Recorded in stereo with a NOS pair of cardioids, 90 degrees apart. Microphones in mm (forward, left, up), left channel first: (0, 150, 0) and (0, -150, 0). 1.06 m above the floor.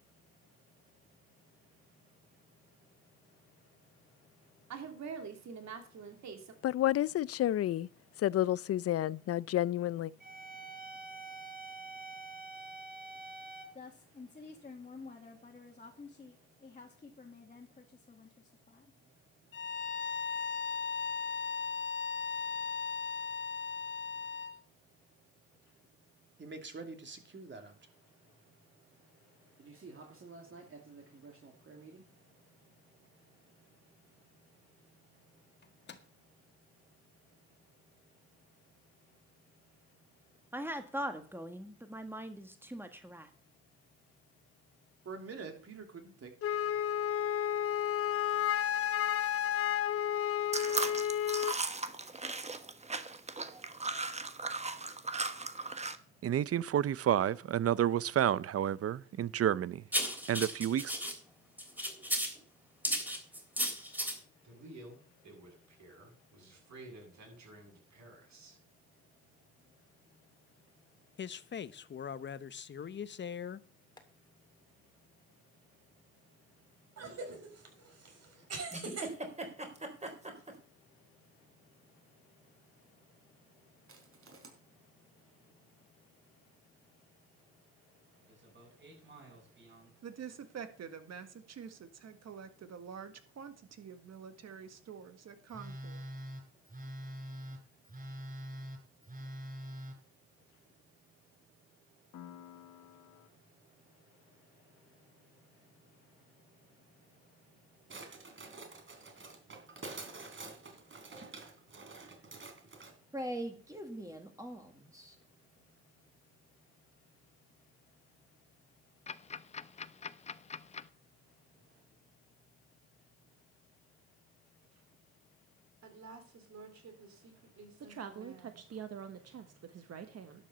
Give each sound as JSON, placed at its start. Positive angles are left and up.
{"t": 4.7, "sound": "a woman speaking", "azimuth_deg": -65, "distance_m": 3.0}
{"t": 6.6, "sound": "a woman speaking", "azimuth_deg": 50, "distance_m": 0.5}
{"t": 10.2, "sound": "a violin", "azimuth_deg": -30, "distance_m": 3.5}
{"t": 13.8, "sound": "a woman speaking", "azimuth_deg": 25, "distance_m": 2.0}
{"t": 19.5, "sound": "a violin", "azimuth_deg": 35, "distance_m": 2.5}
{"t": 26.4, "sound": "a man speaking", "azimuth_deg": -40, "distance_m": 3.0}
{"t": 29.6, "sound": "a man speaking", "azimuth_deg": -45, "distance_m": 2.5}
{"t": 35.6, "sound": "a microwave", "azimuth_deg": 35, "distance_m": 1.8}
{"t": 40.5, "sound": "a woman speaking", "azimuth_deg": -5, "distance_m": 1.6}
{"t": 45.0, "sound": "a man speaking", "azimuth_deg": -50, "distance_m": 3.5}
{"t": 46.4, "sound": "a flute", "azimuth_deg": 50, "distance_m": 0.6}
{"t": 50.5, "sound": "chewing", "azimuth_deg": -20, "distance_m": 1.2}
{"t": 56.2, "sound": "a man speaking", "azimuth_deg": -50, "distance_m": 0.6}
{"t": 59.9, "sound": "writing", "azimuth_deg": -5, "distance_m": 3.5}
{"t": 64.4, "sound": "a man speaking", "azimuth_deg": -65, "distance_m": 8.0}
{"t": 71.2, "sound": "a man speaking", "azimuth_deg": 40, "distance_m": 0.9}
{"t": 74.0, "sound": "tapping", "azimuth_deg": 15, "distance_m": 2.5}
{"t": 77.0, "sound": "a cough", "azimuth_deg": -55, "distance_m": 6.0}
{"t": 78.7, "sound": "a giggle", "azimuth_deg": -20, "distance_m": 3.5}
{"t": 83.9, "sound": "crushing", "azimuth_deg": -45, "distance_m": 4.5}
{"t": 88.2, "sound": "a man speaking", "azimuth_deg": -35, "distance_m": 7.5}
{"t": 90.0, "sound": "a woman speaking", "azimuth_deg": -60, "distance_m": 1.8}
{"t": 95.5, "sound": "a phone buzzing", "azimuth_deg": -30, "distance_m": 2.5}
{"t": 102.1, "sound": "a piano", "azimuth_deg": 70, "distance_m": 1.9}
{"t": 107.9, "sound": "a drawer", "azimuth_deg": -40, "distance_m": 3.0}
{"t": 113.1, "sound": "a man speaking", "azimuth_deg": -10, "distance_m": 2.0}
{"t": 119.1, "sound": "ticking", "azimuth_deg": 20, "distance_m": 0.6}
{"t": 125.8, "sound": "a woman speaking", "azimuth_deg": -65, "distance_m": 3.5}
{"t": 127.8, "sound": "a woman speaking", "azimuth_deg": -60, "distance_m": 1.4}